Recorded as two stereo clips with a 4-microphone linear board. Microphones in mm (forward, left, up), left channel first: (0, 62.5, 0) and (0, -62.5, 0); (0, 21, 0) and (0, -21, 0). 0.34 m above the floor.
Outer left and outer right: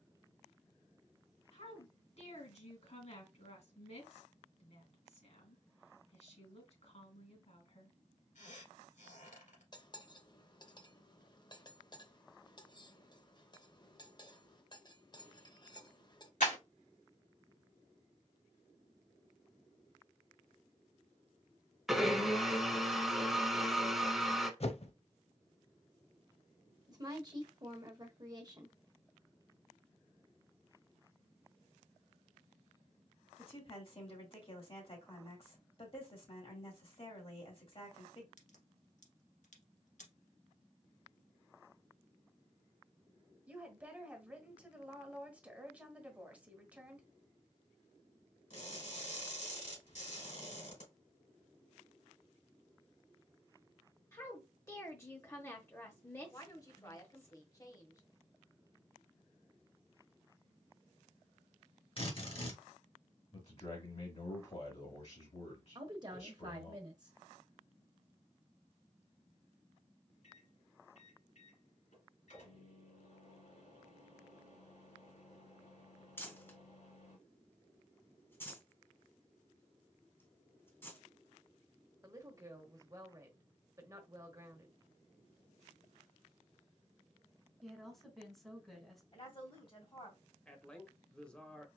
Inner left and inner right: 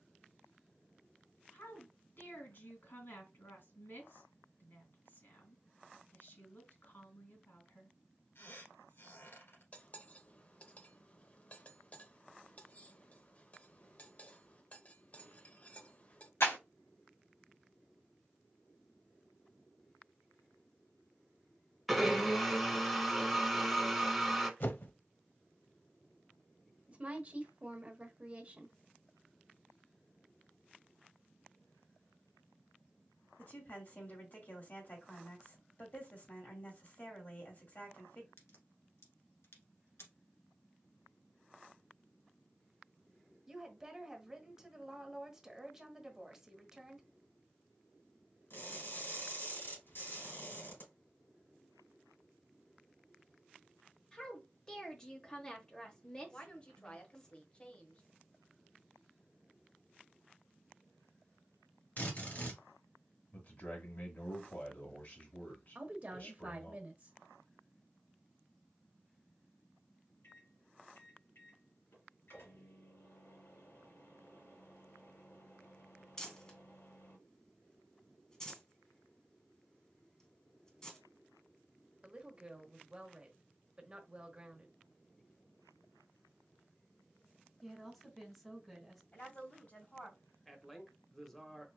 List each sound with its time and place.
1.5 s a woman speaking: 60° left (ahead or behind), 2.5 m
8.3 s a squeak: 80° left, 2.0 m
9.7 s cutlery clinking: 35° left (ahead or behind), 0.6 m
16.4 s breaking glass: 85° left, 2.5 m
21.9 s a blender: 5° right (ahead or behind), 1.0 m
24.6 s a whoosh: 55° left (ahead or behind), 0.6 m
26.9 s a woman speaking: 30° right (ahead or behind), 1.0 m
33.4 s a woman speaking: 45° left (ahead or behind), 2 m
38.4 s a crack: 80° left, 1.4 m
43.5 s a woman speaking: 10° right (ahead or behind), 1.2 m
48.5 s crushing: 65° left (ahead or behind), 3 m
54.1 s a woman speaking: 20° left (ahead or behind), 0.9 m
56.3 s a woman speaking: 30° left (ahead or behind), 1.1 m
62.0 s a drill: 45° left (ahead or behind), 1.6 m
63.3 s a man speaking: 55° left (ahead or behind), 1.5 m
65.8 s a woman speaking: 35° right (ahead or behind), 1.0 m
70.2 s a microwave: 75° left (ahead or behind), 2.5 m
76.2 s crumpling: 20° left (ahead or behind), 1.4 m
82.0 s a woman speaking: 25° right (ahead or behind), 1.1 m
87.6 s a woman speaking: centre (ahead or behind), 1.5 m
89.1 s a woman speaking: 45° left (ahead or behind), 2 m
90.5 s a man speaking: 10° left (ahead or behind), 1.0 m